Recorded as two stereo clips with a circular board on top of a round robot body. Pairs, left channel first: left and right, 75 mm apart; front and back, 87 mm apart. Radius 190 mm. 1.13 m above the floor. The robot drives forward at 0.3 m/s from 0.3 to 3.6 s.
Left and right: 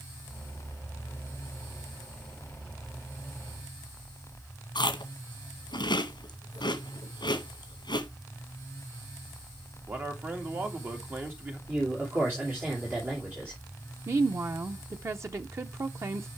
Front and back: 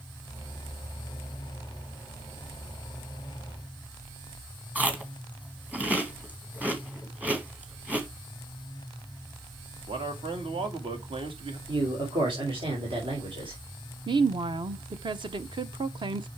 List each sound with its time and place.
4.8 s chewing: 105° left, 2 m
9.9 s a man speaking: 155° right, 2 m
11.7 s a man speaking: 160° right, 3 m
14.1 s a woman speaking: 150° right, 0.6 m